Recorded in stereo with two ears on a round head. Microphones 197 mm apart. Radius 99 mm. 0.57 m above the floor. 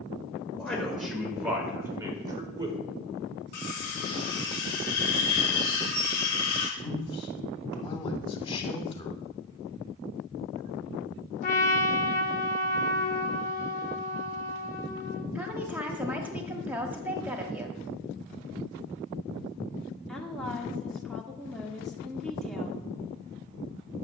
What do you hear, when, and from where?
0.6 s a man speaking: 5° left (ahead or behind), 2 m; by 2.8 s 25° right (ahead or behind), 2 m
3.5 s cutlery clinking: 50° left (ahead or behind), 3.5 m
6.8 s a man speaking: 25° left (ahead or behind), 1.3 m
11.4 s a trumpet: 35° left (ahead or behind), 1.0 m
15.3 s a woman speaking: 5° right (ahead or behind), 0.9 m
20.1 s a woman speaking: centre (ahead or behind), 1.3 m